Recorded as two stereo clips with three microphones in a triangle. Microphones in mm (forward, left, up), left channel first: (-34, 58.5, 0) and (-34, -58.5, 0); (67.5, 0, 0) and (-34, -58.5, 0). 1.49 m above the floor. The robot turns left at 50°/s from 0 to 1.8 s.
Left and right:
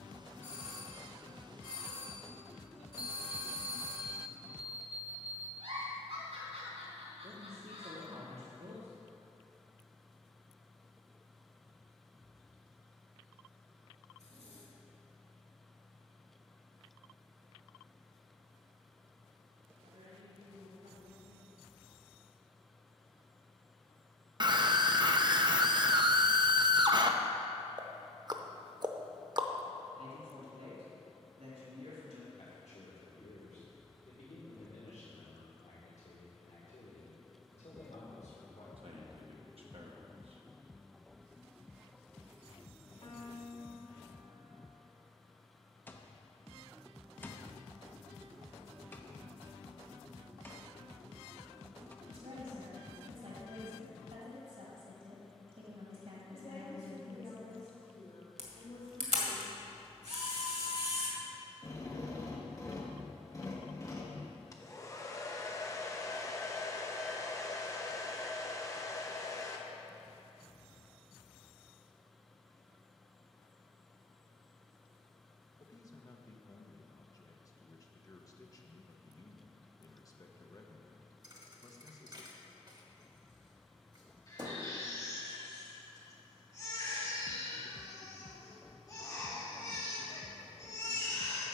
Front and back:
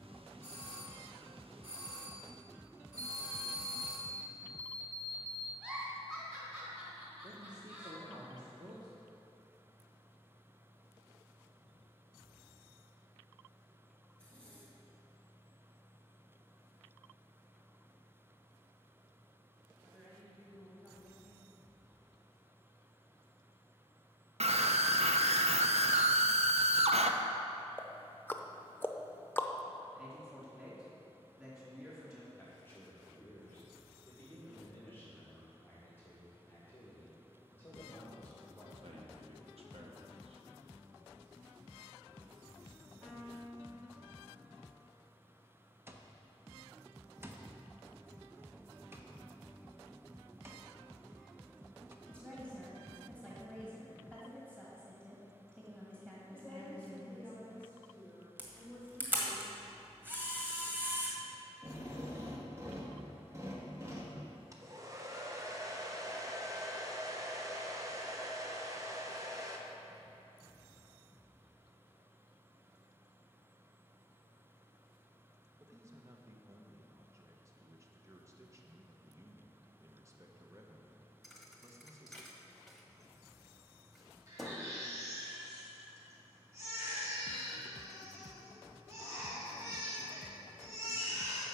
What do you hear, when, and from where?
0.4 s a doorbell: 160° right, 2.5 m; by 4.0 s 130° left, 2.5 m
3.0 s an alarm clock: 90° left, 0.9 m
5.6 s a giggle: 80° right, 3 m
7.2 s a man speaking: 100° right, 1.1 m
14.1 s a zipper: 110° left, 2.5 m
19.8 s a woman speaking: 80° right, 2 m
24.4 s a scream: 140° right, 0.8 m
27.8 s ticking: 40° right, 0.6 m
30.0 s a man speaking: 80° right, 3 m
32.3 s a man speaking: 100° left, 2 m
38.8 s a man speaking: 125° right, 1.2 m
43.0 s a piano: 120° left, 2 m
45.9 s an alarm clock: 155° left, 0.7 m
52.1 s a woman speaking: 80° right, 2.0 m
56.3 s a woman speaking: 105° left, 2 m
58.4 s a camera shutter: 75° right, 1.8 m
61.6 s a drill: 150° left, 1.4 m
64.5 s a hair dryer: 150° left, 0.9 m
75.6 s a man speaking: 150° left, 1.0 m
81.2 s a thud: 60° right, 1.2 m
84.3 s a baby crying: 150° left, 2.5 m